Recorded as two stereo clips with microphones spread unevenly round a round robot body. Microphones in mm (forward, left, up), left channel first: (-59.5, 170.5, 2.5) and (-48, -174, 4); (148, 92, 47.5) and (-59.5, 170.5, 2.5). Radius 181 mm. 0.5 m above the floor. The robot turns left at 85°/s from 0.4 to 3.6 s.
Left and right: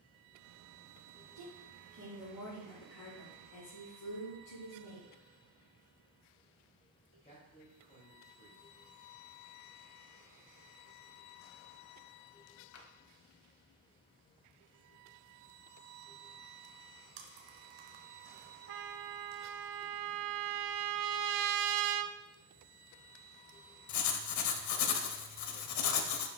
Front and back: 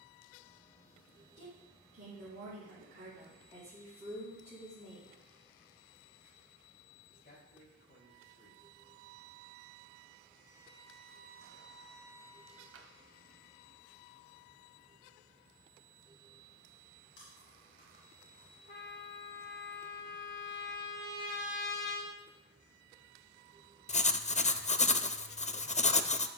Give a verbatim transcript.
Tip came the warning of the cardinal as he flew to his mate. Chapter twenty-three.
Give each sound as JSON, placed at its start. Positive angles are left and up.
{"t": 1.4, "sound": "a woman speaking", "azimuth_deg": -90, "distance_m": 4.0}
{"t": 7.2, "sound": "a man speaking", "azimuth_deg": 20, "distance_m": 4.0}
{"t": 12.7, "sound": "tapping", "azimuth_deg": 140, "distance_m": 1.1}
{"t": 17.2, "sound": "chewing", "azimuth_deg": -85, "distance_m": 1.5}
{"t": 18.7, "sound": "a trumpet", "azimuth_deg": -70, "distance_m": 0.6}
{"t": 23.9, "sound": "writing", "azimuth_deg": 45, "distance_m": 0.7}